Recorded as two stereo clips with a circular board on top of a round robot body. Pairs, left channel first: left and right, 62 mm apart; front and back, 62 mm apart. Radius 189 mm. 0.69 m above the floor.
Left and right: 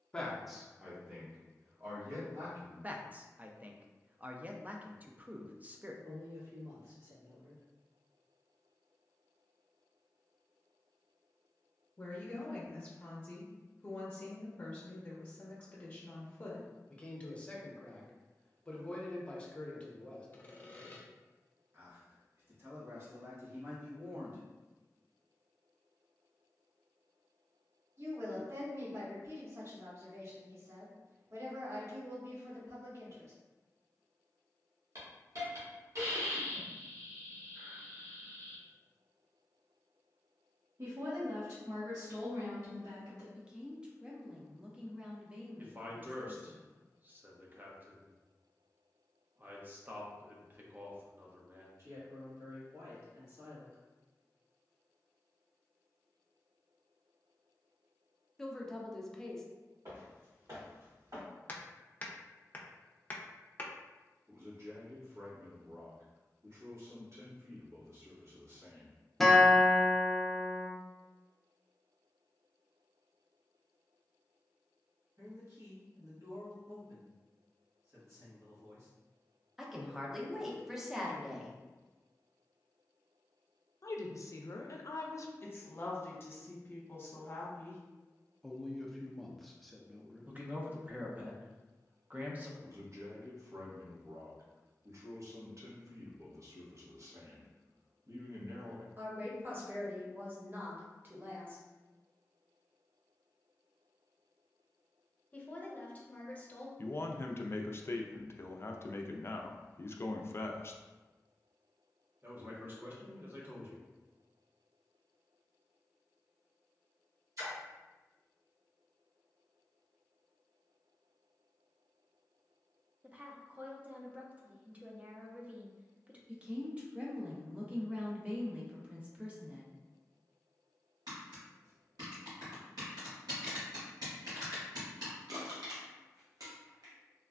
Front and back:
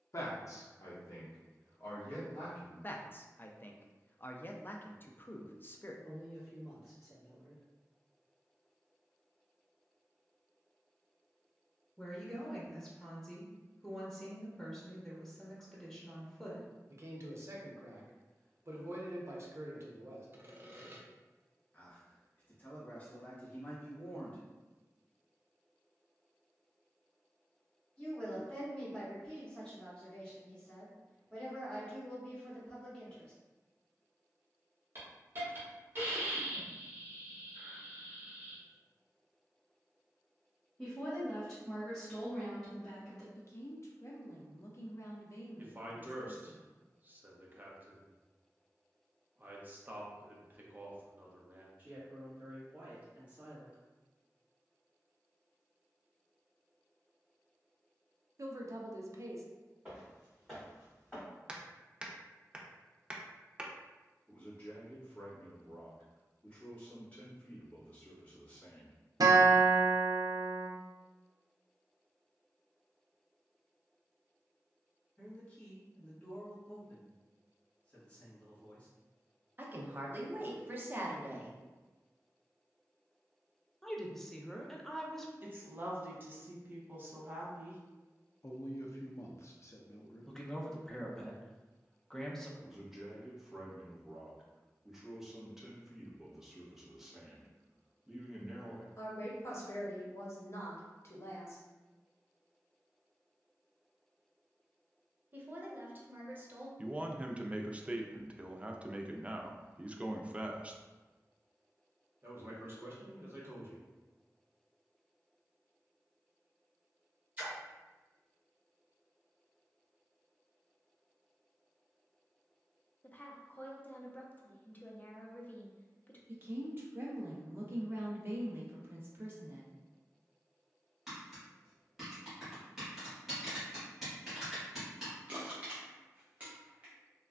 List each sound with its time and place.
0.1 s a man speaking: 20° left, 0.6 m; by 2.7 s 60° right, 1.4 m
2.8 s a man speaking: 40° right, 0.5 m
6.0 s a man speaking: 95° right, 1.8 m
12.0 s a woman speaking: 70° left, 0.9 m
16.9 s a man speaking: 155° left, 0.9 m
20.3 s sawing: 145° left, 0.8 m
21.7 s a man speaking: 55° right, 1.6 m
28.0 s a woman speaking: 70° right, 1.9 m
35.0 s a hiss: 125° right, 1.1 m
40.8 s a woman speaking: 80° right, 1.0 m
43.4 s a woman speaking: 20° right, 0.6 m
45.6 s a man speaking: 135° right, 0.8 m
51.8 s a woman speaking: 115° right, 2.0 m
58.4 s a woman speaking: 170° left, 0.7 m
59.9 s footsteps: 100° right, 1.9 m; by 61.2 s 75° right, 2 m
61.5 s hammering: 125° left, 0.7 m
64.3 s a man speaking: 70° right, 1.8 m
69.2 s a guitar: straight behind, 0.6 m
75.2 s a man speaking: 65° right, 1.7 m
79.6 s a woman speaking: 170° right, 0.8 m
83.8 s a woman speaking: 85° left, 0.6 m
85.4 s a woman speaking: 130° left, 1.0 m
88.4 s a man speaking: 5° left, 0.5 m
90.3 s a man speaking: 75° right, 0.8 m
92.6 s a man speaking: 100° right, 1.1 m
99.0 s a woman speaking: 35° right, 0.9 m
105.3 s a woman speaking: 140° left, 0.9 m
106.8 s a man speaking: 115° left, 0.5 m
112.2 s a man speaking: 135° right, 1.2 m
117.4 s a splash: 115° right, 1.9 m
123.0 s a woman speaking: 40° right, 0.7 m
126.3 s a woman speaking: 150° right, 0.7 m
131.1 s tapping: 95° right, 1.2 m
135.3 s crushing: 115° right, 0.6 m